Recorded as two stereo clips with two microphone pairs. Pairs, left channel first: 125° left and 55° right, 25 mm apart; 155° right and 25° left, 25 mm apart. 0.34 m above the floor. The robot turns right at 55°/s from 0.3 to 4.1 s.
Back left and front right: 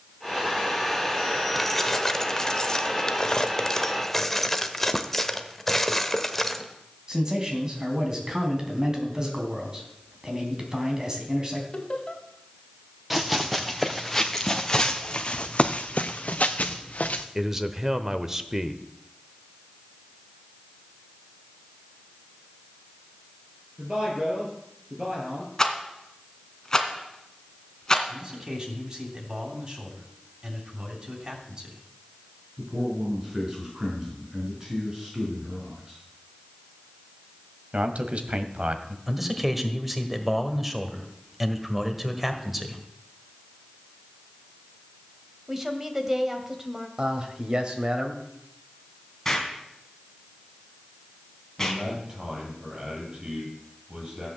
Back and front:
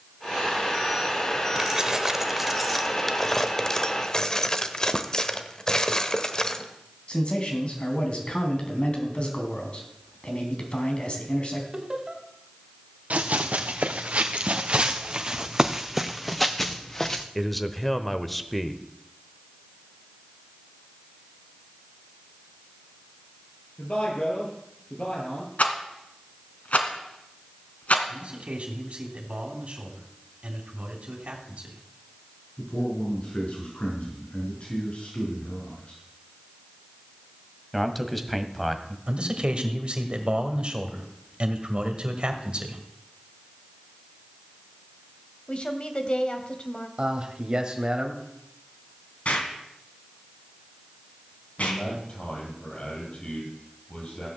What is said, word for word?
Sensations are what is common to the mental and physical worlds. They may be defined as the intersection. It is of him I would speak. Goodbye, girl. Goodbye, Aunt. On this occasion, he received a ball on the shoulder and was promoted to a captaincy. The poor woman's face was crimson, and the tears stood in her eyes. John took his paint pot. On this occasion, he received a ball on the shoulder and was promoted to a captaincy. We shall meet the day after tomorrow. Ah, uh, yes, madam. At that time, her attitude was that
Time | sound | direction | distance
1.6 | keys jangling | 50° left | 0.9 m
7.1 | a man speaking | 115° right | 3.5 m
11.7 | laughter | 85° left | 3 m
13.1 | running footsteps | 30° left | 1.9 m
17.4 | a man speaking | 80° right | 0.9 m
23.8 | a man speaking | 110° right | 6.5 m
25.6 | a rattle | 165° right | 2 m
28.1 | a man speaking | straight ahead | 3 m
32.6 | a man speaking | 120° right | 5 m
37.7 | a man speaking | 65° right | 1.5 m
39.1 | a man speaking | 25° left | 1.7 m
45.5 | a woman speaking | 125° right | 1.8 m
47.0 | a man speaking | 15° right | 2 m
49.2 | an explosion | 160° right | 3 m
51.6 | a man speaking | 110° right | 8 m